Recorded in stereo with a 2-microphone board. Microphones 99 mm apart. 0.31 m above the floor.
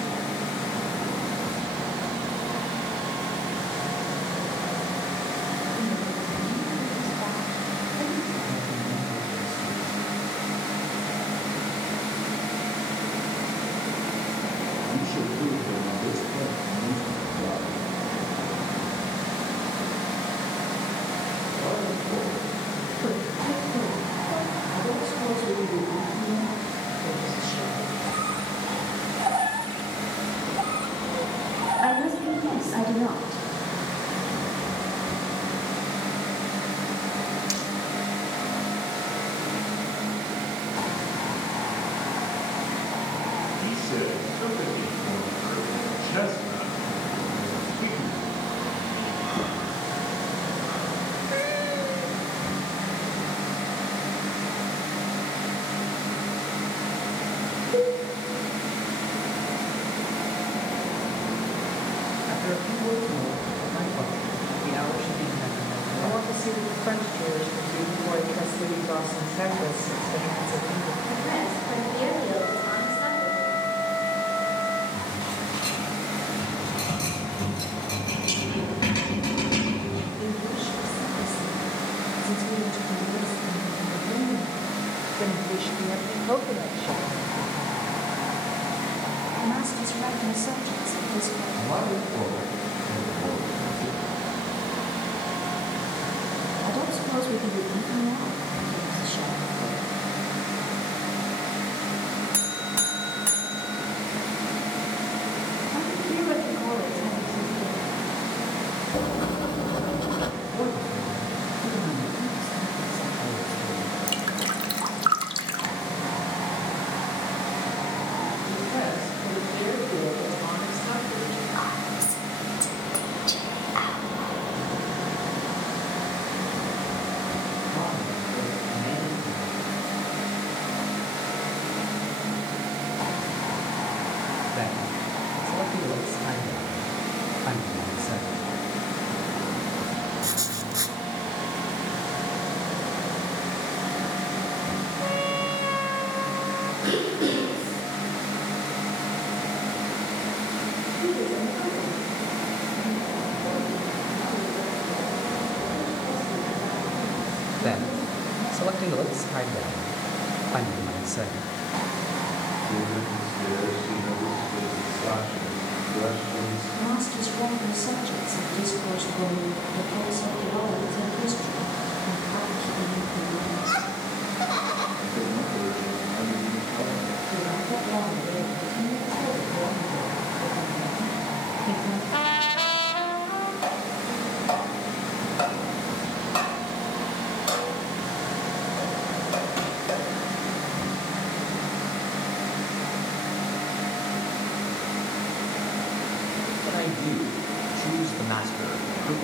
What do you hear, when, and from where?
5.8 s a woman speaking: 35° left (ahead or behind), 5 m
8.3 s a man speaking: 35° right (ahead or behind), 2.5 m
14.9 s a man speaking: 35° right (ahead or behind), 3 m
21.5 s a man speaking: 5° left (ahead or behind), 6.5 m
23.0 s a woman speaking: 20° left (ahead or behind), 4 m
24.7 s a woman speaking: 35° left (ahead or behind), 5.5 m
28.0 s a squeak: 60° right (ahead or behind), 0.7 m
31.8 s a woman speaking: 5° right (ahead or behind), 2 m
37.5 s breaking glass: 35° right (ahead or behind), 3 m
43.6 s a man speaking: 45° left (ahead or behind), 4 m
49.2 s breathing: 5° left (ahead or behind), 3.5 m
51.2 s a cat meowing: 30° right (ahead or behind), 0.6 m
57.7 s a cowbell: 60° right (ahead or behind), 2 m
62.3 s a man speaking: 5° right (ahead or behind), 1.8 m
66.0 s a woman speaking: 15° left (ahead or behind), 1.4 m
71.0 s a woman speaking: 25° left (ahead or behind), 5.5 m
72.4 s a flute: 40° left (ahead or behind), 1.8 m
75.0 s a rattle: 45° left (ahead or behind), 7 m
80.2 s a woman speaking: 80° left, 6.5 m
85.2 s a woman speaking: 5° right (ahead or behind), 0.8 m
89.4 s a woman speaking: 25° right (ahead or behind), 1.8 m
91.6 s a man speaking: 40° right (ahead or behind), 1.9 m
96.7 s a woman speaking: 65° right (ahead or behind), 2 m
102.3 s a buzzer: 20° right (ahead or behind), 1.8 m
105.7 s a woman speaking: 25° left (ahead or behind), 3 m
108.9 s writing: 55° left (ahead or behind), 0.7 m
110.4 s a man speaking: 50° left (ahead or behind), 1.9 m
114.1 s dripping: 60° right (ahead or behind), 0.8 m
118.5 s a woman speaking: 60° left (ahead or behind), 3 m
121.5 s whispering: 35° left (ahead or behind), 1.3 m
127.7 s a man speaking: 30° left (ahead or behind), 6 m
134.5 s a man speaking: 20° right (ahead or behind), 1.6 m
140.2 s writing: 35° right (ahead or behind), 0.7 m
145.0 s a trumpet: 15° right (ahead or behind), 1.5 m
146.8 s throat clearing: 45° right (ahead or behind), 3.5 m
151.0 s a woman speaking: 70° left (ahead or behind), 4.5 m
157.6 s a man speaking: 5° right (ahead or behind), 1.1 m
162.7 s a man speaking: 5° left (ahead or behind), 6 m
166.8 s a woman speaking: 65° left (ahead or behind), 3 m
173.5 s laughter: 40° left (ahead or behind), 1.8 m
175.0 s a man speaking: 50° right (ahead or behind), 6.5 m
177.3 s a woman speaking: 30° right (ahead or behind), 4.5 m
182.1 s a trumpet: 65° left (ahead or behind), 0.7 m
183.6 s tapping: 55° left (ahead or behind), 3 m
189.6 s a pop: 30° right (ahead or behind), 6.5 m
196.5 s a man speaking: 35° left (ahead or behind), 1.7 m